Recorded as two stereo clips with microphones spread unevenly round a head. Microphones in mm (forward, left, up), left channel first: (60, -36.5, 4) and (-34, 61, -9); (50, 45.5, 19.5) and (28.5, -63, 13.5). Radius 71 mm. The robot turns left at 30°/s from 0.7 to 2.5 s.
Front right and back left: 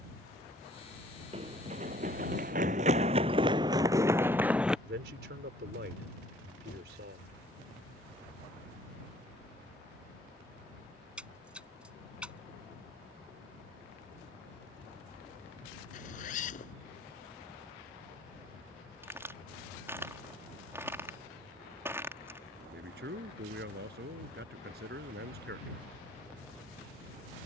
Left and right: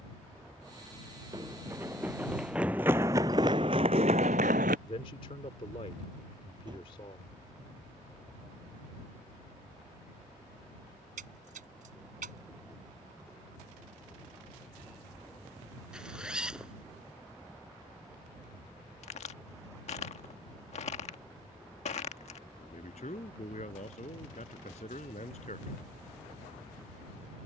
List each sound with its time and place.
1.3 s running footsteps: 170° right; by 4.8 s 140° right
4.9 s a man speaking: 135° left
6.7 s a gunshot: 50° right
10.9 s a splash: 140° right
15.9 s a zipper: 20° right
19.0 s a crack: 65° left
22.6 s a man speaking: 125° left